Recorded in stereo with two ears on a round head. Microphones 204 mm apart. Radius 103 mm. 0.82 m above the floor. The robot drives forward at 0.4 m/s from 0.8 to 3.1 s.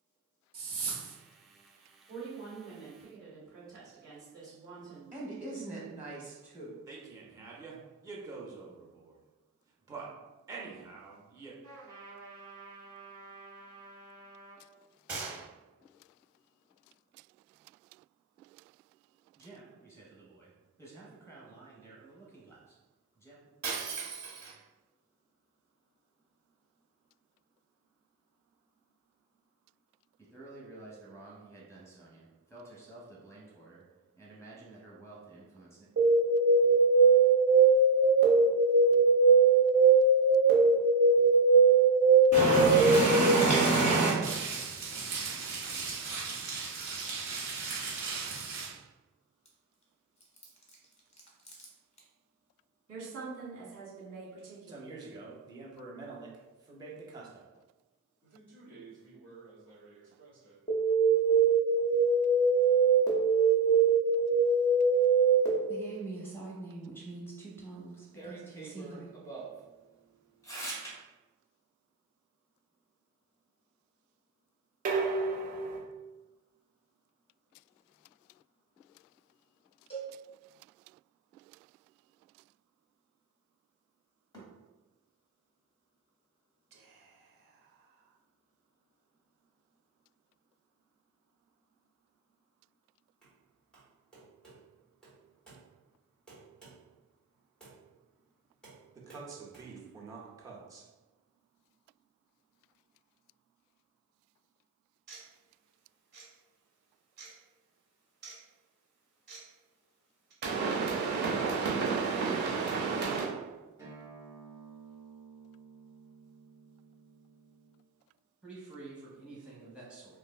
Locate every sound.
0.5 s a whoosh: 25° right (ahead or behind), 0.9 m
2.1 s a woman speaking: 20° right (ahead or behind), 2.0 m; by 5.0 s 15° right (ahead or behind), 2.5 m
5.1 s a woman speaking: 5° right (ahead or behind), 0.5 m
6.9 s a man speaking: 15° right (ahead or behind), 0.5 m
11.6 s a trumpet: 15° right (ahead or behind), 1.9 m
15.1 s a gunshot: 5° right (ahead or behind), 0.6 m
19.4 s a man speaking: 10° left (ahead or behind), 0.6 m
23.6 s breaking glass: 40° right (ahead or behind), 1.4 m
30.2 s a man speaking: 10° left (ahead or behind), 0.6 m
36.0 s an alarm: 45° right (ahead or behind), 0.9 m
42.3 s boiling: 30° left (ahead or behind), 1.0 m
44.2 s crumpling: 55° right (ahead or behind), 1.2 m
49.5 s chewing: 30° left (ahead or behind), 0.5 m
52.9 s a woman speaking: 60° right (ahead or behind), 1.3 m
54.7 s a man speaking: 20° right (ahead or behind), 0.6 m
58.2 s a man speaking: 5° left (ahead or behind), 1.7 m
60.7 s an alarm: 15° left (ahead or behind), 0.6 m
65.7 s a woman speaking: 10° left (ahead or behind), 0.5 m
68.2 s tearing paper: 15° left (ahead or behind), 0.6 m
74.8 s dishes clattering: 40° right (ahead or behind), 0.6 m
79.9 s a cowbell: 25° left (ahead or behind), 1.1 m
84.3 s a thud: 20° left (ahead or behind), 1.2 m
86.7 s whispering: 45° right (ahead or behind), 0.7 m
93.2 s knocking: 5° left (ahead or behind), 1.3 m
99.0 s a man speaking: 15° right (ahead or behind), 0.6 m
105.1 s ticking: 50° right (ahead or behind), 1.4 m
110.4 s a pop: 50° right (ahead or behind), 1.1 m
113.8 s a guitar: 10° right (ahead or behind), 1.2 m
118.4 s a man speaking: 5° right (ahead or behind), 0.7 m